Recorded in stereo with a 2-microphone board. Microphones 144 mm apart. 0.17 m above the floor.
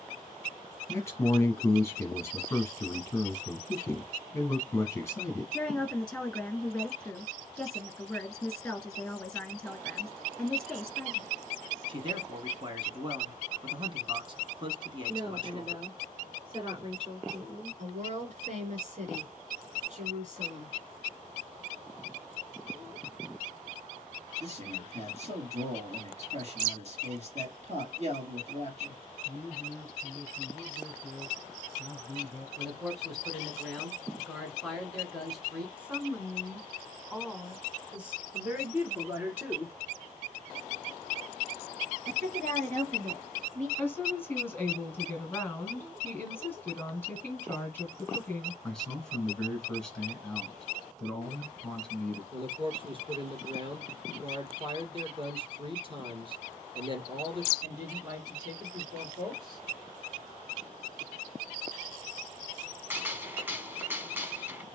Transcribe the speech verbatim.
Next morning Coonskin was the first to return from fishing and looked much excited. Tearing open the telegram, he read it through, guessing at the words, misspelled as they always are in telegrams, and his face brightened. She therefore required a dwelling with a hunting box close to the edge no, of the Annabelle, said Aunt Rachel faintly. A world-famous city, Jerusalem. The singer had so droll an expression on his face that Tot yelled with rapture. When the corpse was put in the ground, the guard fired their guns three. Someone all is a very beautiful writer, too. I took it out and opened it. Me as soon as he was able to get around, he insisted on taking charge of the cooking. I saw from the very first day out that all that Aunt needed. When the corpse was put in the ground, the guard fired their guns three times, and then all the... And didn't like to take it before folks?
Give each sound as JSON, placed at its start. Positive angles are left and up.
{"t": 0.9, "sound": "a man speaking", "side_deg": 20, "distance_m": 1.4}
{"t": 5.5, "sound": "a woman speaking", "side_deg": 10, "distance_m": 1.6}
{"t": 11.9, "sound": "a man speaking", "side_deg": -35, "distance_m": 1.3}
{"t": 15.1, "sound": "a woman speaking", "side_deg": -35, "distance_m": 3.0}
{"t": 17.8, "sound": "a woman speaking", "side_deg": -55, "distance_m": 2.0}
{"t": 24.4, "sound": "a man speaking", "side_deg": -50, "distance_m": 3.0}
{"t": 29.2, "sound": "a man speaking", "side_deg": 15, "distance_m": 2.5}
{"t": 32.6, "sound": "a man speaking", "side_deg": 0, "distance_m": 2.5}
{"t": 35.8, "sound": "a woman speaking", "side_deg": -10, "distance_m": 1.2}
{"t": 38.3, "sound": "a man speaking", "side_deg": -15, "distance_m": 2.0}
{"t": 42.1, "sound": "a woman speaking", "side_deg": -60, "distance_m": 2.0}
{"t": 43.8, "sound": "a woman speaking", "side_deg": 15, "distance_m": 1.9}
{"t": 48.6, "sound": "a man speaking", "side_deg": 5, "distance_m": 2.0}
{"t": 52.3, "sound": "a man speaking", "side_deg": -35, "distance_m": 2.0}
{"t": 57.6, "sound": "a woman speaking", "side_deg": -30, "distance_m": 2.5}
{"t": 62.9, "sound": "a gunshot", "side_deg": -15, "distance_m": 1.1}